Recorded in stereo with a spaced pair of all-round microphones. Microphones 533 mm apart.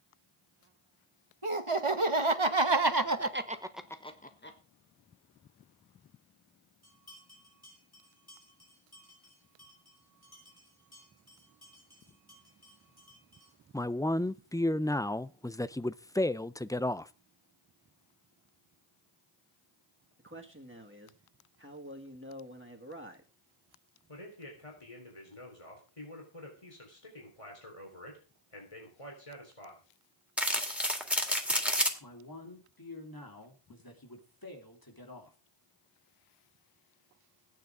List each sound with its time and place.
1.4 s laughter: 70° right (ahead or behind), 2.0 m; by 4.6 s 20° left (ahead or behind), 1.6 m
6.8 s a bell: 45° left (ahead or behind), 5.5 m
13.7 s a man speaking: 5° left (ahead or behind), 0.5 m
20.2 s a man speaking: 20° right (ahead or behind), 2 m
24.1 s a man speaking: 85° left, 3.5 m
30.4 s crumpling: centre (ahead or behind), 1.9 m
32.0 s a man speaking: 40° left (ahead or behind), 3 m